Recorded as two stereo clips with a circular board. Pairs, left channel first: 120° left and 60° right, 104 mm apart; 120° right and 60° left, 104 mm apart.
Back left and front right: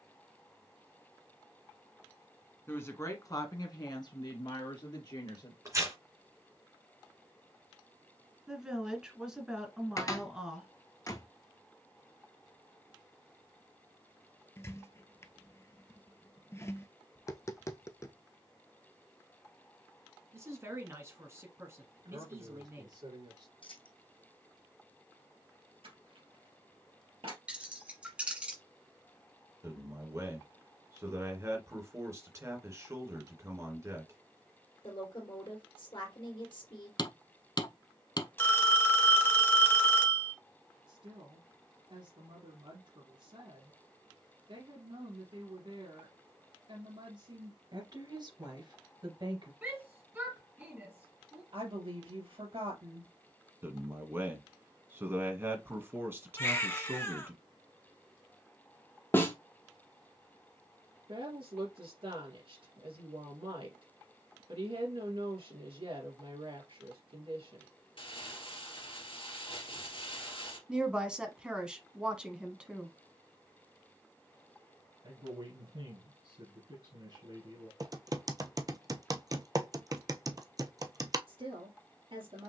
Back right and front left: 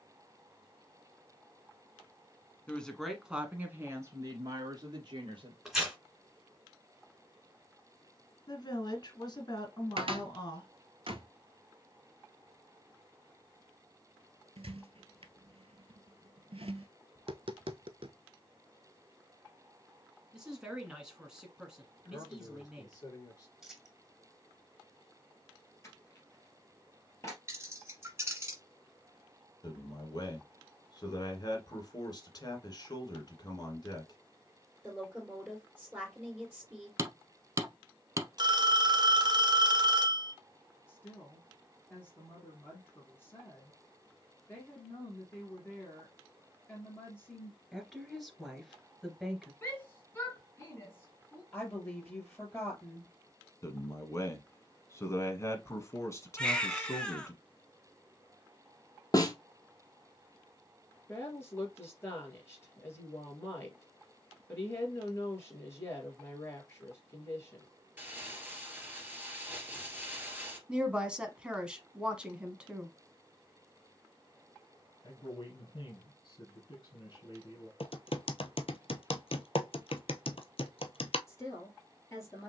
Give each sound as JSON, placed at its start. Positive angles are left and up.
{"t": 2.7, "sound": "a woman speaking", "azimuth_deg": 170, "distance_m": 1.3}
{"t": 5.7, "sound": "tearing paper", "azimuth_deg": -25, "distance_m": 2.0}
{"t": 8.5, "sound": "a woman speaking", "azimuth_deg": -140, "distance_m": 1.8}
{"t": 10.0, "sound": "a cupboard door", "azimuth_deg": 70, "distance_m": 0.8}
{"t": 14.6, "sound": "a squeak", "azimuth_deg": 60, "distance_m": 0.6}
{"t": 17.1, "sound": "tapping", "azimuth_deg": 65, "distance_m": 0.6}
{"t": 20.3, "sound": "a man speaking", "azimuth_deg": -20, "distance_m": 1.4}
{"t": 22.0, "sound": "a man speaking", "azimuth_deg": -75, "distance_m": 3.0}
{"t": 23.6, "sound": "a dropped coin", "azimuth_deg": 145, "distance_m": 2.5}
{"t": 25.8, "sound": "crushing", "azimuth_deg": -65, "distance_m": 2.5}
{"t": 27.5, "sound": "keys jangling", "azimuth_deg": 10, "distance_m": 1.4}
{"t": 29.6, "sound": "a man speaking", "azimuth_deg": -105, "distance_m": 2.0}
{"t": 34.8, "sound": "a woman speaking", "azimuth_deg": 140, "distance_m": 2.5}
{"t": 37.0, "sound": "hammering", "azimuth_deg": 110, "distance_m": 0.7}
{"t": 38.4, "sound": "a phone ringing", "azimuth_deg": 65, "distance_m": 1.2}
{"t": 40.9, "sound": "a woman speaking", "azimuth_deg": -55, "distance_m": 2.5}
{"t": 47.7, "sound": "a woman speaking", "azimuth_deg": -30, "distance_m": 2.5}
{"t": 49.6, "sound": "a shout", "azimuth_deg": -95, "distance_m": 1.5}
{"t": 51.5, "sound": "a woman speaking", "azimuth_deg": -50, "distance_m": 3.5}
{"t": 53.6, "sound": "a man speaking", "azimuth_deg": -100, "distance_m": 1.3}
{"t": 56.4, "sound": "a baby crying", "azimuth_deg": 165, "distance_m": 1.1}
{"t": 59.1, "sound": "a snare drum", "azimuth_deg": -175, "distance_m": 1.1}
{"t": 61.1, "sound": "a woman speaking", "azimuth_deg": -60, "distance_m": 3.0}
{"t": 68.0, "sound": "crumpling", "azimuth_deg": 130, "distance_m": 1.9}
{"t": 70.7, "sound": "a woman speaking", "azimuth_deg": 0, "distance_m": 1.0}
{"t": 75.0, "sound": "a man speaking", "azimuth_deg": -95, "distance_m": 3.0}
{"t": 77.8, "sound": "typing on a keyboard", "azimuth_deg": -110, "distance_m": 0.7}
{"t": 81.3, "sound": "a woman speaking", "azimuth_deg": -65, "distance_m": 3.5}